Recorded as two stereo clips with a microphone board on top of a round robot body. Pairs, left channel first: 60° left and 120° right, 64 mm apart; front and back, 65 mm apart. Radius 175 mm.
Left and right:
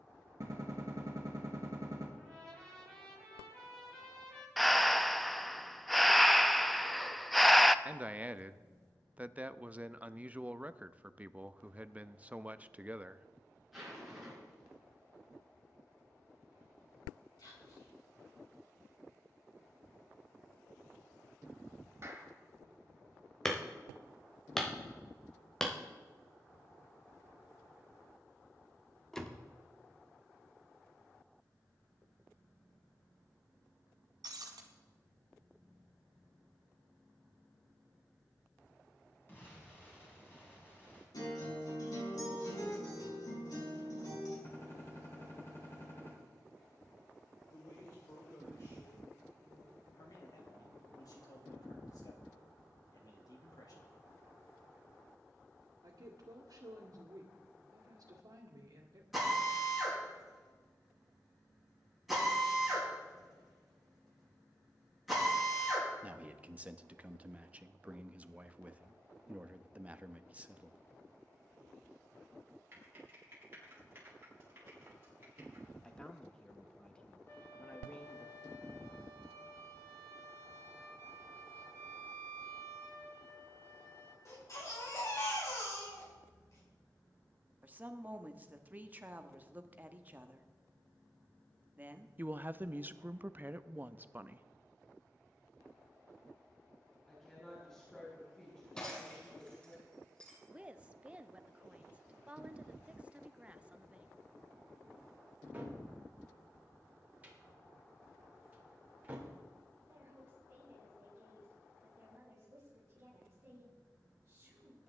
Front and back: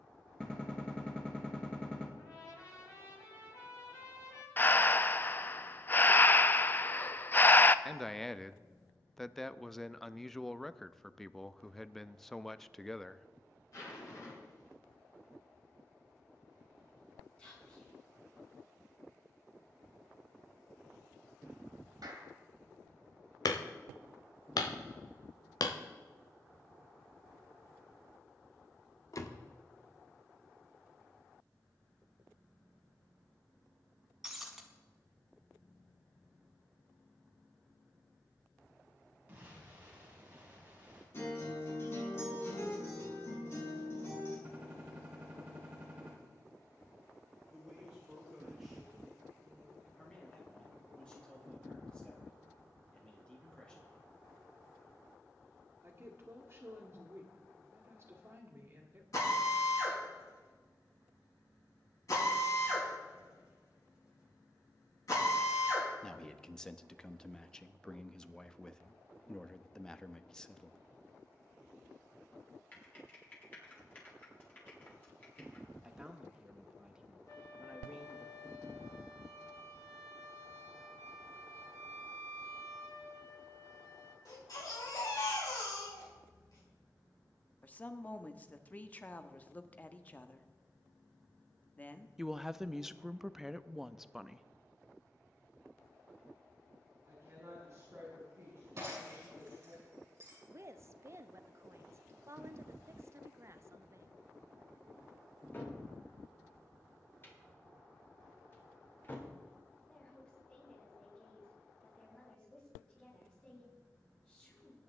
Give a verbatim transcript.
And I added that that was an unusual record for people who had been so much together. I get twelve shillings a week. That has to find me in every... Now he had consented to come to Matching, bringing his wife with him, in order that the matter might be settled. I found them here, replied he. When I ring the... For some moments, the three travelers looked at each other. Then... You will have the music room prepared at once, Bunny. I cannot describe her features. She was heavy. Whiz, spin, went the coins, to fall into the thick, stubby grass on the bank. Their host fainted as they gazed, as their mothers whispered together, saying, "Soon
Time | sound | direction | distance
0.4 | a gunshot | 80° right | 2.5 m
2.2 | a trumpet | 15° right | 6.5 m
4.6 | breathing | 25° right | 0.6 m
7.8 | a man speaking | 80° right | 0.7 m
13.7 | a zipper | 35° right | 6 m
17.4 | whispering | 75° left | 6.5 m
22.0 | a clap | 165° right | 2 m
23.4 | hammering | 20° right | 0.7 m
29.1 | a door slam | 20° right | 1.3 m
34.2 | breaking glass | 95° right | 1.2 m
39.3 | an explosion | 115° left | 4.5 m
41.1 | a guitar | 50° left | 6 m
44.4 | a gunshot | 115° left | 4 m
47.5 | a man speaking | 95° left | 2.5 m
50.0 | a man speaking | 75° left | 3.5 m
55.8 | a woman speaking | 125° right | 2.0 m
59.1 | a drill | 30° right | 7.5 m
66.0 | a man speaking | 70° right | 1.0 m
72.7 | typing on a keyboard | 60° right | 5 m
75.8 | a man speaking | 120° left | 1.1 m
77.3 | a flute | 25° left | 2.5 m
84.2 | a baby crying | 25° left | 4 m
87.6 | a woman speaking | 60° right | 1.1 m
92.2 | a woman speaking | 100° right | 0.7 m
97.1 | a woman speaking | 140° left | 5.5 m
98.8 | breaking glass | 135° left | 7.5 m
100.5 | a woman speaking | straight behind | 0.9 m
105.5 | a cupboard door | 55° right | 2.5 m
109.9 | a woman speaking | 70° right | 4.5 m